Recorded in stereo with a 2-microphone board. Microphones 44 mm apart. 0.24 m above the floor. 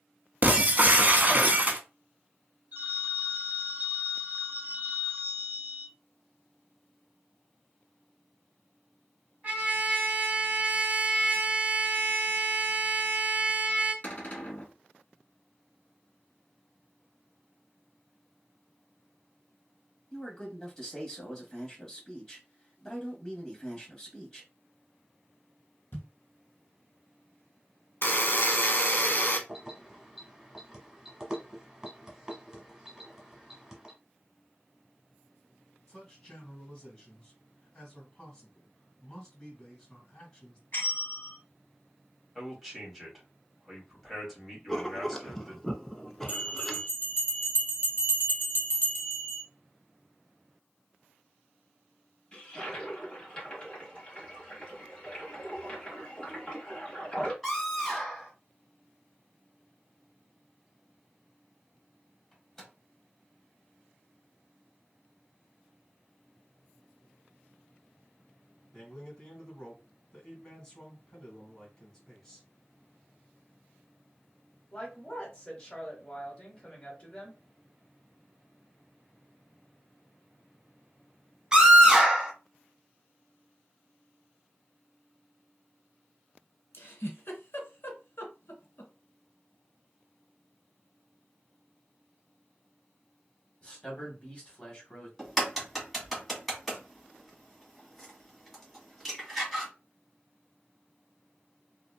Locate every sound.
0.4 s breaking glass: 40° right (ahead or behind), 0.6 m
2.7 s a phone ringing: 45° right (ahead or behind), 1.0 m
9.4 s a trumpet: 35° right (ahead or behind), 0.9 m
14.0 s a cupboard door: 40° left (ahead or behind), 1.2 m
20.1 s a man speaking: 15° left (ahead or behind), 1.1 m
25.9 s a thud: 55° left (ahead or behind), 1.3 m
28.0 s a buzzer: 60° left (ahead or behind), 0.7 m
29.5 s keys jangling: 15° right (ahead or behind), 1.1 m
35.9 s a man speaking: 15° left (ahead or behind), 2 m
40.7 s a bell: 45° left (ahead or behind), 1.5 m
42.4 s a man speaking: centre (ahead or behind), 1.4 m
44.7 s writing: 10° left (ahead or behind), 0.5 m
46.3 s a bell: 70° left (ahead or behind), 1.1 m
52.3 s a toilet flushing: 20° left (ahead or behind), 1.5 m
57.4 s a scream: 5° left (ahead or behind), 1.9 m
62.3 s a microwave: 10° left (ahead or behind), 1.3 m
68.7 s a man speaking: 20° left (ahead or behind), 2.0 m
74.7 s a woman speaking: 20° left (ahead or behind), 1.0 m
81.5 s a scream: 20° right (ahead or behind), 0.9 m
86.7 s a giggle: 70° left (ahead or behind), 0.9 m
93.6 s a man speaking: 25° left (ahead or behind), 1.2 m
95.2 s a crack: centre (ahead or behind), 1.6 m